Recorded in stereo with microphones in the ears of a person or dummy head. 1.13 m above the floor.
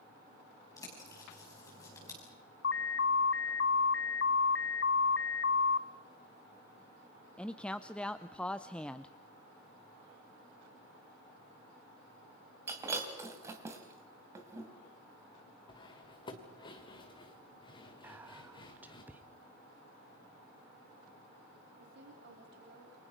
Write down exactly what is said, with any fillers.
And he counts it out in Pa's hand.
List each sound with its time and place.
0.8 s a bird: 20° left (ahead or behind), 5.5 m
2.6 s an alarm: 65° left (ahead or behind), 1.1 m
7.4 s a man speaking: 5° left (ahead or behind), 0.6 m
12.7 s breaking glass: 15° right (ahead or behind), 2.5 m
15.7 s cutlery clinking: 30° left (ahead or behind), 2.5 m
18.0 s whispering: 10° right (ahead or behind), 1.2 m
21.8 s a woman speaking: 60° right (ahead or behind), 3 m